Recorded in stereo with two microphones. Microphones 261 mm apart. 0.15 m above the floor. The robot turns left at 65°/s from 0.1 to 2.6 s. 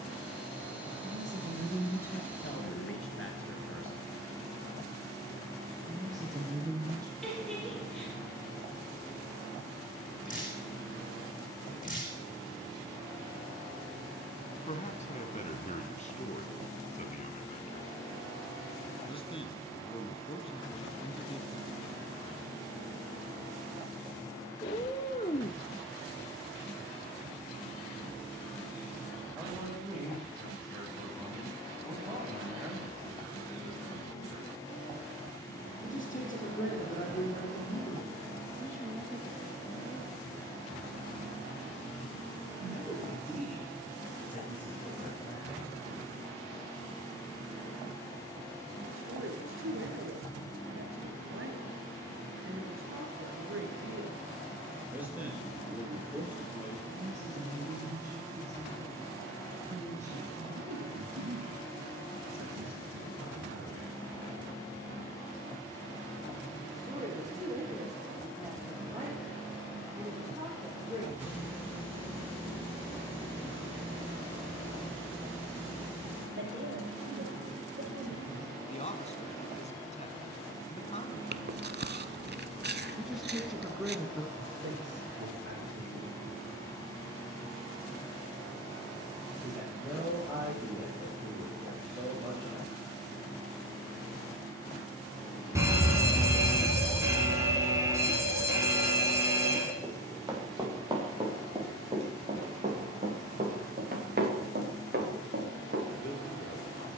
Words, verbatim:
Perhaps I'd better hear your story, said the young inventor. Just then, a person was in the distance. Ooh! How was it, me? What's poppin', man? I just take some break that I didn't know from you. No, indeed. That is a different matter. But it was too early. Right? And it was talked about a great deal. Just then, we'll be forced to play. This is a new So it was too early. That's right. And it was talked about a great deal. The officer is protected. The economy. It just takes it for granted that the face was actually we had no idea that we would get so much of it.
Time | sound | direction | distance
1.0 | a woman speaking | 105° right | 2.5 m
2.4 | a man speaking | 60° left (ahead or behind) | 2.5 m
5.9 | a woman speaking | 15° right (ahead or behind) | 2 m
7.2 | a giggle | centre (ahead or behind) | 5 m
10.2 | dripping | 30° left (ahead or behind) | 9 m
14.7 | a man speaking | 30° left (ahead or behind) | 1.1 m
19.1 | a man speaking | 20° left (ahead or behind) | 1.0 m
24.6 | a cat meowing | 25° left (ahead or behind) | 0.9 m
29.3 | a man speaking | 5° right (ahead or behind) | 9.5 m
35.8 | a man speaking | 30° left (ahead or behind) | 6.5 m
38.6 | a woman speaking | 5° left (ahead or behind) | 2.0 m
42.6 | a man speaking | 5° right (ahead or behind) | 8.5 m
48.9 | a woman speaking | 50° right (ahead or behind) | 3 m
54.9 | a man speaking | 5° right (ahead or behind) | 4.5 m
56.9 | a woman speaking | 25° right (ahead or behind) | 3.5 m
60.4 | a man speaking | 80° right | 5 m
66.7 | a woman speaking | 10° right (ahead or behind) | 9 m
71.2 | a hiss | 5° right (ahead or behind) | 5.5 m
76.3 | a woman speaking | 50° right (ahead or behind) | 3.5 m
78.7 | a man speaking | 25° left (ahead or behind) | 1.2 m
81.3 | chewing | 40° right (ahead or behind) | 0.5 m
83.0 | a man speaking | centre (ahead or behind) | 1.3 m
84.4 | a man speaking | 40° right (ahead or behind) | 6 m
89.4 | a man speaking | 10° right (ahead or behind) | 5 m
95.5 | a fire alarm | 10° right (ahead or behind) | 2 m
99.8 | running footsteps | 10° right (ahead or behind) | 5 m
106.0 | a man speaking | 35° left (ahead or behind) | 5.5 m